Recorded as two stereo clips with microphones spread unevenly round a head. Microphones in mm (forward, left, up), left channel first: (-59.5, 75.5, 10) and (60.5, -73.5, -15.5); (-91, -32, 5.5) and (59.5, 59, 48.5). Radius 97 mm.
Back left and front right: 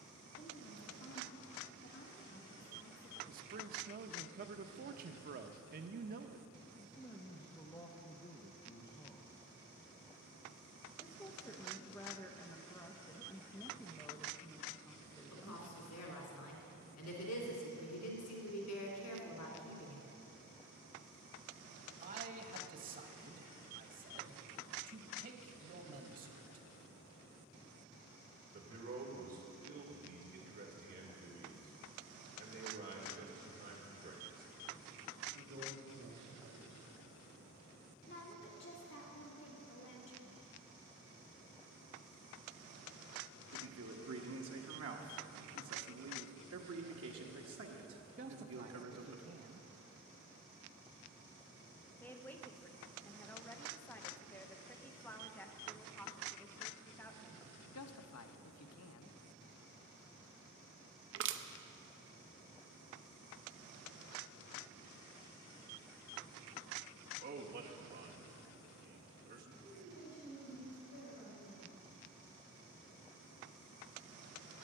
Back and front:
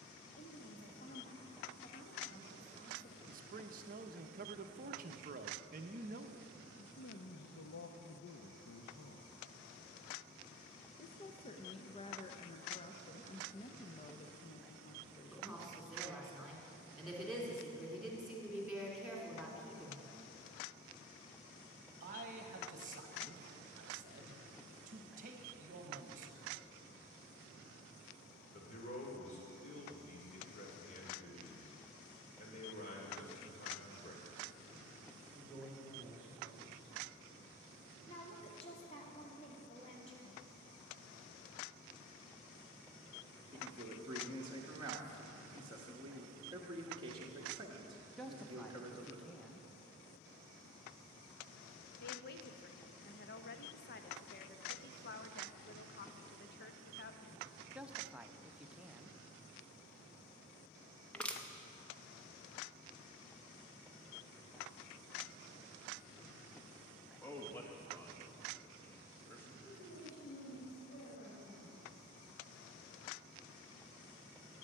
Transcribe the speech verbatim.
The spring snows have covered a fortune for us, and you know it. This also is rather uninterrupted and connecting mode of communication. And if it is a secret, you didn't seem to be very careful about keeping it. I have decided, I said, to take your medicine. The Bureau was filled with these interesting activities, and they arrived just in time to break. Now look at just that one thing for the lantern. You feel it breathing inside your mouth, incessantly. Every indication of excitement. Justify it if you can. They had waited and had already decided to carry the pretty flower back to the hospital without him. Justify it if you can. Oh, what a fun.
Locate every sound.
0.4 s a woman speaking: 170° left, 1.5 m
3.3 s a man speaking: 15° right, 0.6 m
6.8 s a man speaking: 155° right, 0.8 m
11.0 s a woman speaking: 150° right, 0.7 m
15.3 s a woman speaking: 120° left, 2.5 m
22.0 s a man speaking: 20° right, 1.3 m
28.5 s a man speaking: 100° right, 2.5 m
35.3 s a man speaking: 65° right, 1.7 m
38.1 s a woman speaking: 160° left, 2.5 m
43.5 s a man speaking: 40° right, 1.0 m
48.2 s a man speaking: 75° right, 0.6 m
52.0 s a woman speaking: 150° right, 0.9 m
57.8 s a man speaking: 120° left, 0.7 m
61.1 s crushing: 70° right, 0.6 m
67.2 s a man speaking: 80° right, 1.5 m
69.6 s a woman speaking: 175° left, 5 m